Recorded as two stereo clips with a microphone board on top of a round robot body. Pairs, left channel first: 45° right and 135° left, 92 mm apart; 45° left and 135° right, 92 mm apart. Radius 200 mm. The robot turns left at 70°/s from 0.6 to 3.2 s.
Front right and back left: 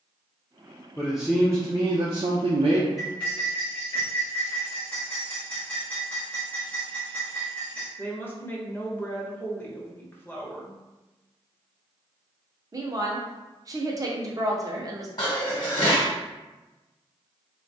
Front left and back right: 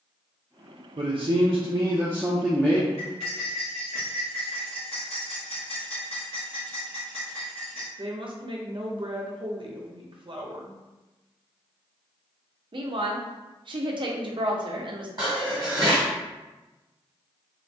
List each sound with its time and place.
1.0 s a man speaking: 120° right, 0.6 m; by 2.9 s 105° left, 0.6 m
3.0 s cutlery clinking: 45° left, 1.0 m; by 7.9 s 30° left, 1.0 m
8.0 s a woman speaking: 110° right, 0.9 m
12.7 s a woman speaking: 170° right, 0.6 m
15.2 s dishes clattering: 90° right, 1.2 m